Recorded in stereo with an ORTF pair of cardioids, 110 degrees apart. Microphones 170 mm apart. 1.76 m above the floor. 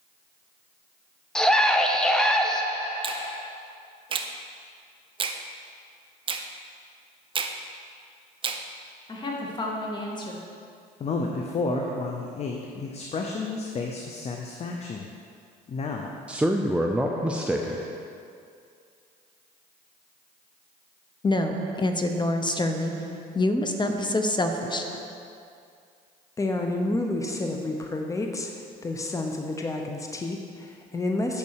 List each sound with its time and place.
1.4 s a scream: 5° left, 1.0 m
3.0 s a finger snap: 30° right, 0.6 m
9.1 s a woman speaking: 30° left, 1.9 m
11.0 s a man speaking: 40° left, 0.7 m
16.3 s a man speaking: 5° right, 0.5 m
21.2 s a woman speaking: 30° left, 0.7 m
26.4 s a woman speaking: 20° left, 0.7 m